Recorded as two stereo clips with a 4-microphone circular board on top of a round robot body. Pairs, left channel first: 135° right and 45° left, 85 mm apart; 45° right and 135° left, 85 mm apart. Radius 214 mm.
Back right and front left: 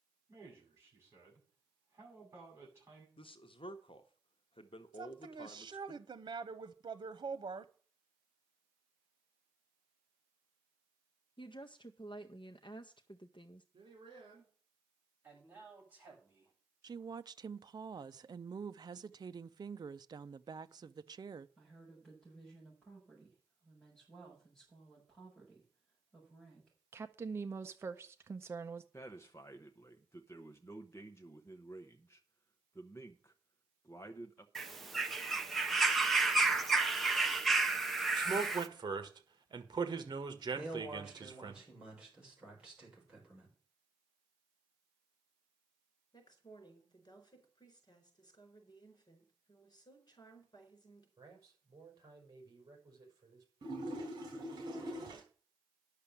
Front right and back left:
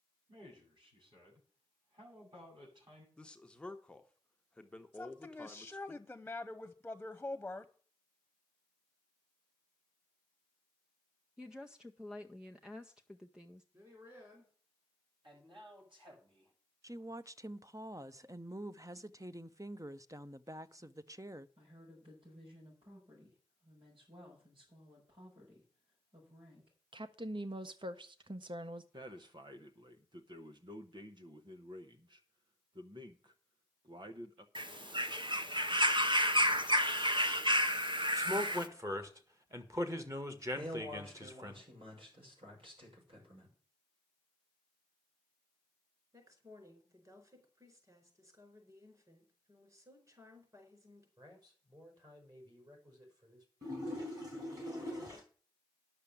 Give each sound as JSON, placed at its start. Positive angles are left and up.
{"t": 0.3, "sound": "a man speaking", "azimuth_deg": 105, "distance_m": 8.5}
{"t": 3.2, "sound": "a man speaking", "azimuth_deg": -125, "distance_m": 0.9}
{"t": 4.9, "sound": "a woman speaking", "azimuth_deg": 30, "distance_m": 0.9}
{"t": 11.4, "sound": "a woman speaking", "azimuth_deg": -145, "distance_m": 0.7}
{"t": 13.7, "sound": "a man speaking", "azimuth_deg": 75, "distance_m": 3.5}
{"t": 15.2, "sound": "a man speaking", "azimuth_deg": 115, "distance_m": 9.0}
{"t": 16.8, "sound": "a woman speaking", "azimuth_deg": 85, "distance_m": 0.6}
{"t": 21.6, "sound": "a woman speaking", "azimuth_deg": 140, "distance_m": 6.0}
{"t": 26.9, "sound": "a woman speaking", "azimuth_deg": 105, "distance_m": 0.6}
{"t": 28.9, "sound": "a man speaking", "azimuth_deg": 165, "distance_m": 0.9}
{"t": 34.5, "sound": "a bird", "azimuth_deg": 135, "distance_m": 1.3}
{"t": 38.2, "sound": "a man speaking", "azimuth_deg": 80, "distance_m": 1.9}
{"t": 40.5, "sound": "a man speaking", "azimuth_deg": 125, "distance_m": 6.5}
{"t": 46.1, "sound": "a woman speaking", "azimuth_deg": -175, "distance_m": 4.5}
{"t": 51.2, "sound": "a man speaking", "azimuth_deg": 95, "distance_m": 5.5}
{"t": 53.6, "sound": "a splash", "azimuth_deg": 85, "distance_m": 4.0}